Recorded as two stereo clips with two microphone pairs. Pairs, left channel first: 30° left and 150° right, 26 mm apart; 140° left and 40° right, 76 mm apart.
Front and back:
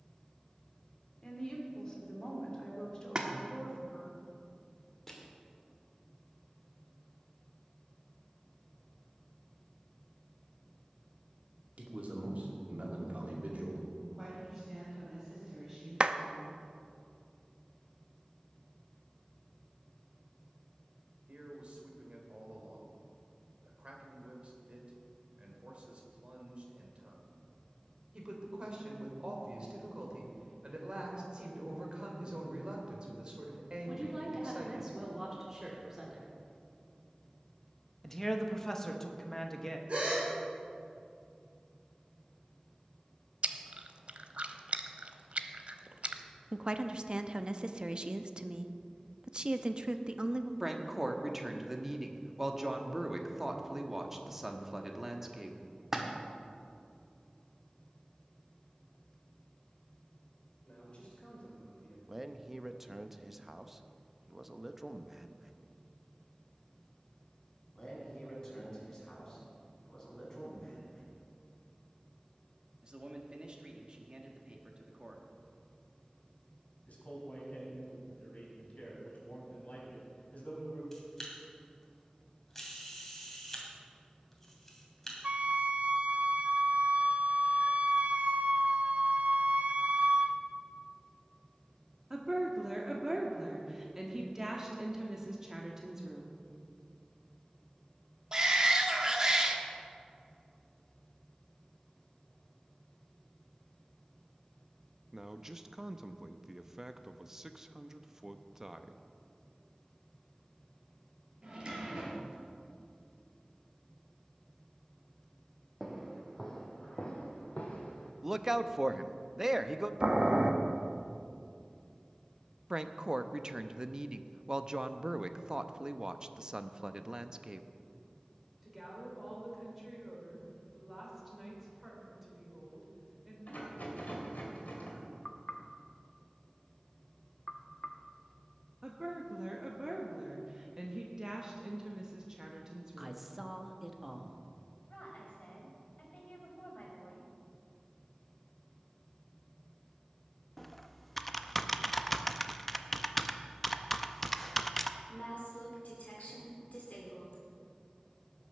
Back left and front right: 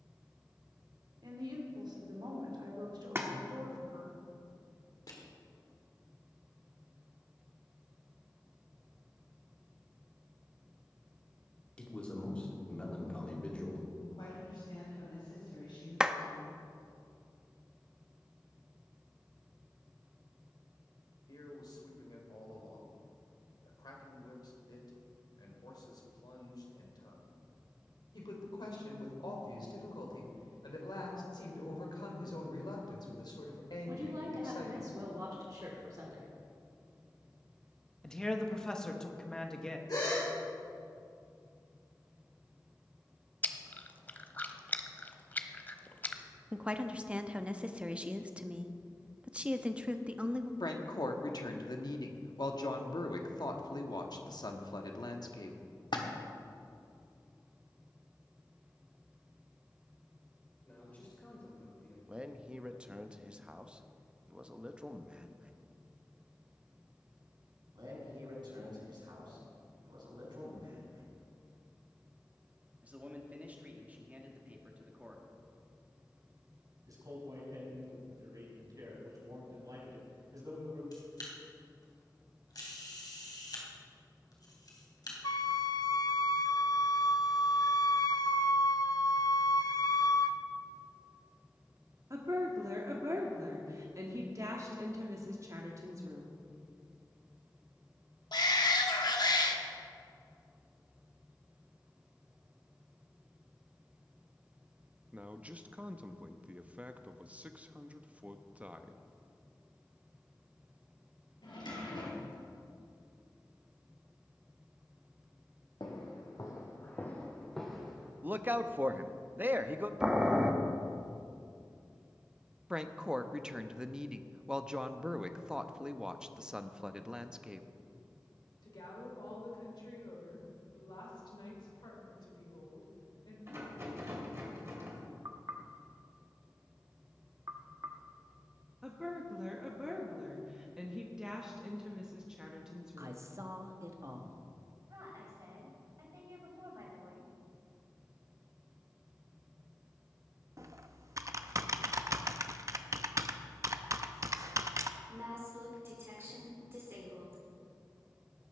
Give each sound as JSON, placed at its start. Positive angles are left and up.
{"t": 1.2, "sound": "a woman speaking", "azimuth_deg": -30, "distance_m": 2.5}
{"t": 3.1, "sound": "a splash", "azimuth_deg": -95, "distance_m": 1.3}
{"t": 5.1, "sound": "crushing", "azimuth_deg": 105, "distance_m": 2.0}
{"t": 11.8, "sound": "a man speaking", "azimuth_deg": -145, "distance_m": 2.5}
{"t": 14.0, "sound": "a woman speaking", "azimuth_deg": 130, "distance_m": 4.0}
{"t": 16.0, "sound": "a clap", "azimuth_deg": -115, "distance_m": 0.6}
{"t": 21.3, "sound": "a man speaking", "azimuth_deg": 165, "distance_m": 2.5}
{"t": 28.1, "sound": "a woman speaking", "azimuth_deg": 155, "distance_m": 2.5}
{"t": 33.9, "sound": "a woman speaking", "azimuth_deg": -75, "distance_m": 1.9}
{"t": 38.0, "sound": "a man speaking", "azimuth_deg": 75, "distance_m": 1.0}
{"t": 39.9, "sound": "a gasp", "azimuth_deg": 170, "distance_m": 4.0}
{"t": 43.4, "sound": "chewing", "azimuth_deg": -160, "distance_m": 0.7}
{"t": 46.5, "sound": "a woman speaking", "azimuth_deg": -110, "distance_m": 0.7}
{"t": 50.6, "sound": "a woman speaking", "azimuth_deg": 135, "distance_m": 1.2}
{"t": 55.9, "sound": "a splash", "azimuth_deg": 135, "distance_m": 1.3}
{"t": 60.6, "sound": "a man speaking", "azimuth_deg": 75, "distance_m": 2.5}
{"t": 62.1, "sound": "a man speaking", "azimuth_deg": -95, "distance_m": 0.6}
{"t": 67.8, "sound": "a man speaking", "azimuth_deg": -40, "distance_m": 5.5}
{"t": 72.8, "sound": "a man speaking", "azimuth_deg": -105, "distance_m": 1.6}
{"t": 76.9, "sound": "a man speaking", "azimuth_deg": 0, "distance_m": 5.0}
{"t": 80.9, "sound": "a camera shutter", "azimuth_deg": 110, "distance_m": 2.5}
{"t": 85.2, "sound": "a flute", "azimuth_deg": 170, "distance_m": 0.5}
{"t": 92.1, "sound": "a woman speaking", "azimuth_deg": -80, "distance_m": 1.1}
{"t": 98.3, "sound": "a shout", "azimuth_deg": 150, "distance_m": 1.6}
{"t": 105.1, "sound": "a man speaking", "azimuth_deg": -95, "distance_m": 0.6}
{"t": 111.4, "sound": "a drawer", "azimuth_deg": 155, "distance_m": 3.0}
{"t": 115.8, "sound": "footsteps", "azimuth_deg": 125, "distance_m": 2.0}
{"t": 118.2, "sound": "a man speaking", "azimuth_deg": -90, "distance_m": 0.5}
{"t": 120.0, "sound": "boiling", "azimuth_deg": -115, "distance_m": 1.1}
{"t": 122.7, "sound": "a woman speaking", "azimuth_deg": -115, "distance_m": 0.6}
{"t": 128.6, "sound": "a woman speaking", "azimuth_deg": 130, "distance_m": 3.0}
{"t": 133.5, "sound": "a rattle", "azimuth_deg": 15, "distance_m": 2.5}
{"t": 135.2, "sound": "knocking", "azimuth_deg": -5, "distance_m": 0.8}
{"t": 138.8, "sound": "a woman speaking", "azimuth_deg": -115, "distance_m": 1.0}
{"t": 143.0, "sound": "a man speaking", "azimuth_deg": -75, "distance_m": 1.1}
{"t": 144.9, "sound": "a woman speaking", "azimuth_deg": 0, "distance_m": 5.0}
{"t": 150.6, "sound": "typing on a keyboard", "azimuth_deg": -55, "distance_m": 0.6}
{"t": 155.1, "sound": "a woman speaking", "azimuth_deg": 15, "distance_m": 2.5}